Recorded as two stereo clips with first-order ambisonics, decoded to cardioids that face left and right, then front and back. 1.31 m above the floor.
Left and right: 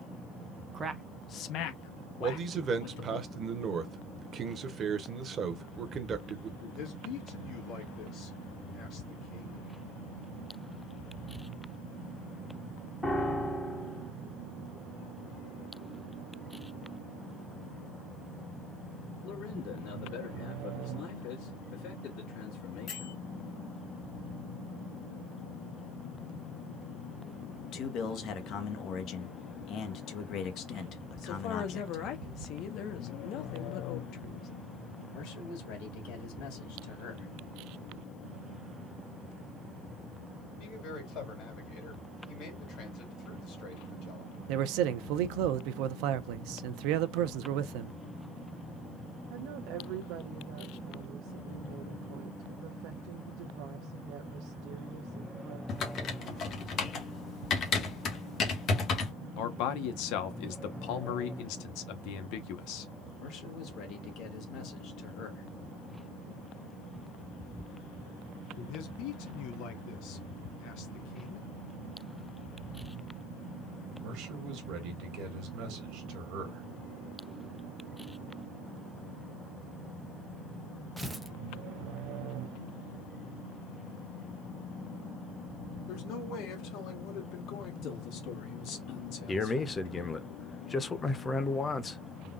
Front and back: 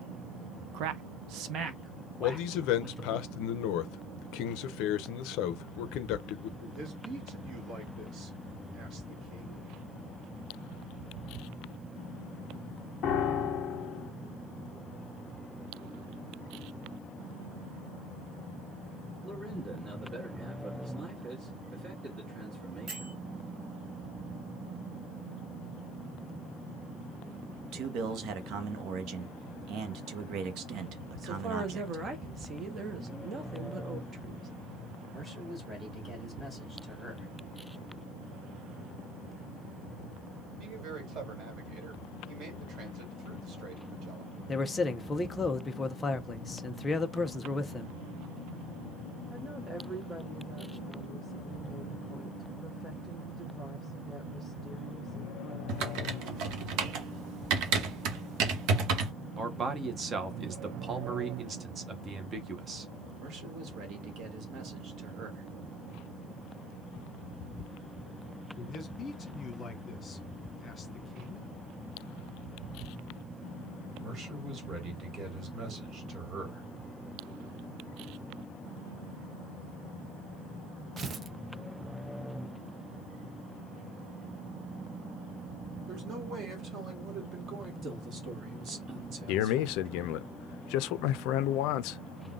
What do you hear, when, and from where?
0.7 s a man speaking: 150° right, 0.7 m; by 3.2 s 90° left, 2 m
2.2 s a man speaking: 30° right, 0.7 m
6.6 s a man speaking: 130° left, 1.6 m
13.0 s a piano: 10° left, 0.6 m
19.2 s a man speaking: 120° left, 1.7 m
22.9 s a bell: 140° left, 2 m
27.7 s a man speaking: 140° left, 0.9 m
31.2 s a woman speaking: 120° left, 0.8 m
35.1 s a man speaking: 100° left, 1.7 m
40.6 s a man speaking: 130° left, 2 m
44.5 s a man speaking: 75° right, 0.5 m
49.3 s a woman speaking: 95° right, 0.7 m
55.7 s typing on a keyboard: 145° left, 1.0 m
59.4 s a man speaking: 110° left, 0.8 m
63.2 s a man speaking: 135° left, 1.6 m
68.6 s a man speaking: 65° left, 1.1 m
74.0 s a man speaking: 115° right, 1.5 m
81.0 s tearing paper: 165° right, 0.5 m
85.9 s a woman speaking: 125° left, 1.8 m
87.8 s a man speaking: 125° left, 1.7 m
89.3 s a man speaking: 15° left, 0.5 m